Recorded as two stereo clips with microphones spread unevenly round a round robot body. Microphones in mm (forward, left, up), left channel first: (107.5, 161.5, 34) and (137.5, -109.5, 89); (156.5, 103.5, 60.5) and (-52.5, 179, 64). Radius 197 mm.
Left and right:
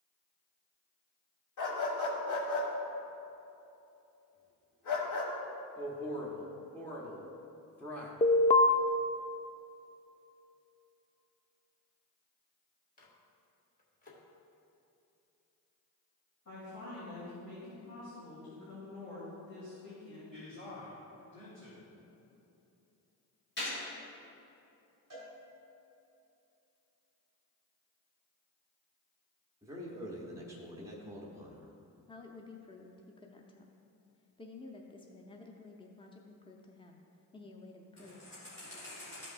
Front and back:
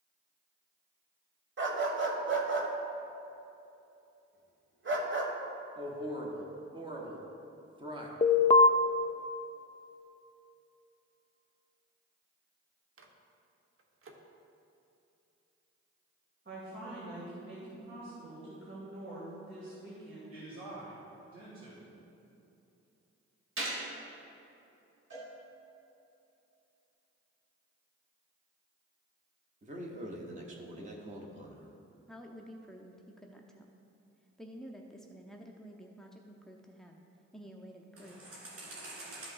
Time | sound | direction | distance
1.6 | a dog barking | 120° left | 1.2 m
5.8 | a man speaking | 135° left | 1.1 m
8.2 | an alarm | 40° left | 0.5 m
13.0 | a microwave | 150° left | 0.9 m
16.4 | a woman speaking | 130° left | 2.5 m
20.3 | a man speaking | 160° left | 3 m
23.6 | a gunshot | 145° left | 2.5 m
25.1 | a cowbell | 145° right | 2 m
29.6 | a man speaking | 175° right | 1.0 m
32.1 | a woman speaking | 65° left | 0.7 m
38.0 | a bird | 145° left | 2.5 m